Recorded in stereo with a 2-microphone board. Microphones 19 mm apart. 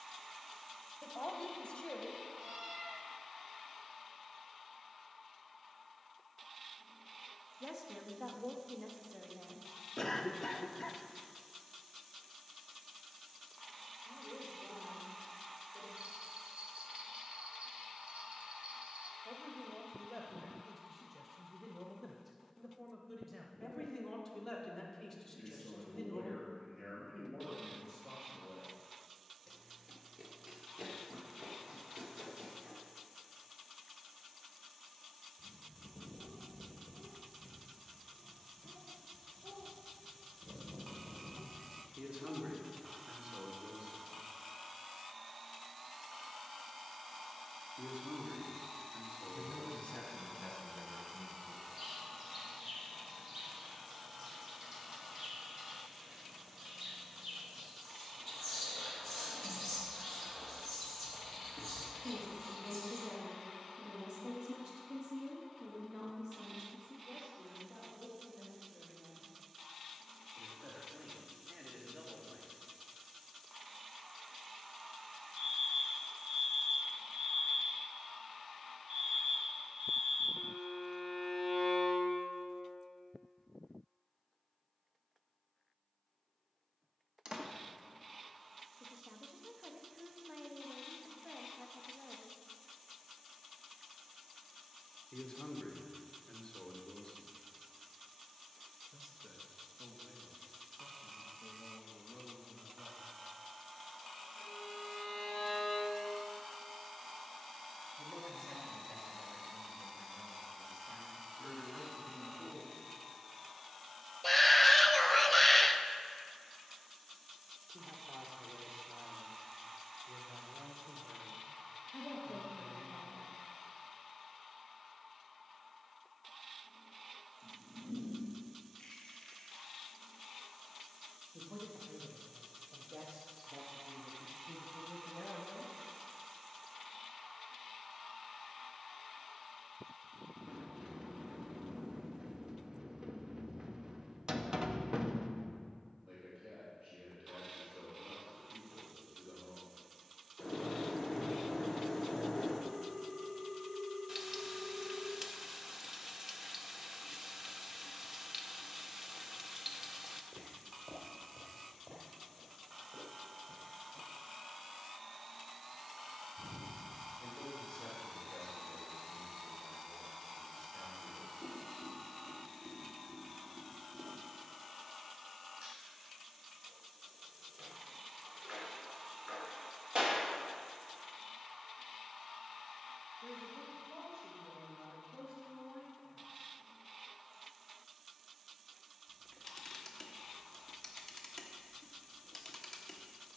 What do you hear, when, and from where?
1.0 s a woman speaking: 50° left (ahead or behind), 1.2 m
2.3 s a cat meowing: 40° right (ahead or behind), 2 m
7.6 s a woman speaking: 20° right (ahead or behind), 1.0 m
10.0 s a cough: 15° left (ahead or behind), 0.8 m
14.1 s a woman speaking: 50° right (ahead or behind), 2 m
16.0 s a bell: 80° right, 0.7 m
19.2 s a man speaking: 5° right (ahead or behind), 0.7 m
23.6 s a man speaking: 10° left (ahead or behind), 1.6 m
25.4 s a man speaking: 20° right (ahead or behind), 2 m
29.5 s running footsteps: 5° left (ahead or behind), 1.5 m; by 32.8 s 65° right (ahead or behind), 4.5 m
35.4 s a bird: 35° right (ahead or behind), 1.1 m
42.0 s a man speaking: 55° right (ahead or behind), 1.5 m
47.8 s a man speaking: 75° right (ahead or behind), 1.5 m
49.3 s a man speaking: 50° left (ahead or behind), 1.4 m
51.7 s a bird: 35° right (ahead or behind), 1.7 m
57.8 s whispering: 10° right (ahead or behind), 2.5 m
62.0 s a woman speaking: 45° right (ahead or behind), 2.5 m
67.0 s a woman speaking: 35° right (ahead or behind), 3 m
70.3 s a man speaking: 80° right, 2 m
75.3 s a fire alarm: 60° right (ahead or behind), 2.5 m
80.4 s a violin: 10° right (ahead or behind), 1.3 m
87.2 s a door slam: 40° right (ahead or behind), 0.9 m
88.8 s a woman speaking: 35° right (ahead or behind), 0.9 m
95.1 s a man speaking: 25° left (ahead or behind), 1.3 m
98.9 s a man speaking: 20° right (ahead or behind), 1.6 m
104.4 s a violin: centre (ahead or behind), 2 m
108.0 s a man speaking: 15° right (ahead or behind), 2 m
111.2 s a man speaking: 75° right (ahead or behind), 3 m
114.2 s a shout: 10° left (ahead or behind), 0.6 m
117.7 s a man speaking: 50° right (ahead or behind), 1.1 m
121.9 s a woman speaking: 50° left (ahead or behind), 2 m
127.4 s a whoosh: 35° right (ahead or behind), 1.6 m
128.8 s keys jangling: 40° left (ahead or behind), 2 m
131.3 s a man speaking: 70° right (ahead or behind), 1.2 m
134.5 s a man speaking: 70° left (ahead or behind), 0.8 m
140.5 s a sliding door: 40° right (ahead or behind), 0.6 m
146.1 s a man speaking: 70° right (ahead or behind), 3 m
150.4 s boiling: 10° left (ahead or behind), 4 m
152.6 s a ringtone: 60° right (ahead or behind), 2 m
154.1 s frying: 20° right (ahead or behind), 0.6 m
160.3 s footsteps: 35° right (ahead or behind), 2 m; by 167.1 s 45° right (ahead or behind), 5 m
167.2 s a man speaking: 15° left (ahead or behind), 2.5 m
171.4 s tapping: 15° left (ahead or behind), 1.8 m
175.6 s a squeak: 60° right (ahead or behind), 4 m
179.9 s a clap: 55° right (ahead or behind), 1.8 m
183.2 s a woman speaking: 50° right (ahead or behind), 2.0 m
189.1 s a camera shutter: 15° left (ahead or behind), 1.0 m